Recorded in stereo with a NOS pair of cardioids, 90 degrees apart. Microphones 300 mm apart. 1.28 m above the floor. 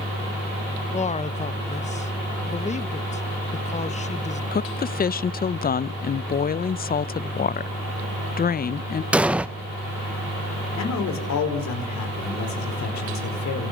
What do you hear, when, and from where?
0.9 s a man speaking: 20° left, 1.1 m
4.5 s a woman speaking: 30° left, 0.7 m
9.1 s an explosion: 5° right, 0.8 m
10.8 s a man speaking: 60° left, 5 m